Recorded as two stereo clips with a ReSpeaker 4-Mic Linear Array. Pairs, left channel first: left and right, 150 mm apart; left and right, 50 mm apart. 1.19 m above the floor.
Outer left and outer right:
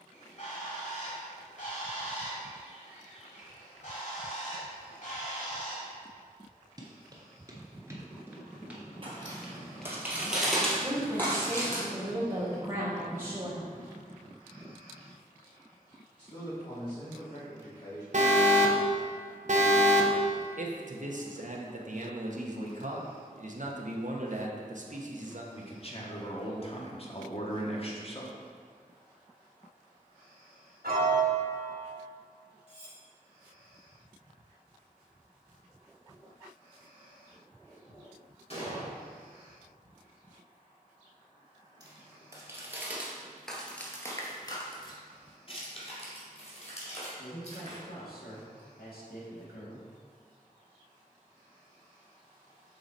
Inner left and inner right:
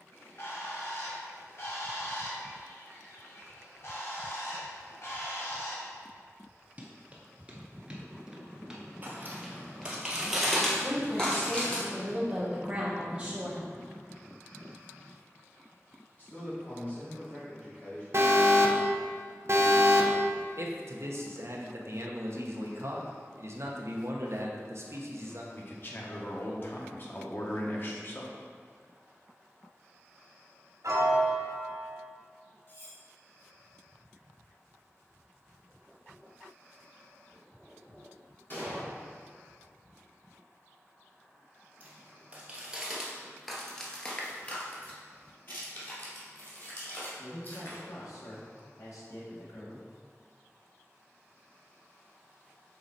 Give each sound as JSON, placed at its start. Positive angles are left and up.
{"t": 0.1, "sound": "a bird", "side_deg": 55, "distance_m": 1.5}
{"t": 6.8, "sound": "running footsteps", "side_deg": -25, "distance_m": 1.4}
{"t": 9.0, "sound": "footsteps", "side_deg": -35, "distance_m": 1.7}
{"t": 10.8, "sound": "a woman speaking", "side_deg": -15, "distance_m": 2.0}
{"t": 16.2, "sound": "a man speaking", "side_deg": 30, "distance_m": 1.9}
{"t": 18.1, "sound": "an alarm", "side_deg": -55, "distance_m": 0.8}
{"t": 20.6, "sound": "a man speaking", "side_deg": -55, "distance_m": 0.9}
{"t": 25.5, "sound": "a man speaking", "side_deg": 40, "distance_m": 1.2}
{"t": 30.8, "sound": "a piano", "side_deg": -80, "distance_m": 1.5}
{"t": 32.7, "sound": "cutlery clinking", "side_deg": 35, "distance_m": 1.4}
{"t": 38.5, "sound": "an explosion", "side_deg": 40, "distance_m": 2.5}
{"t": 41.8, "sound": "footsteps", "side_deg": -25, "distance_m": 1.7}
{"t": 47.2, "sound": "a man speaking", "side_deg": 90, "distance_m": 1.7}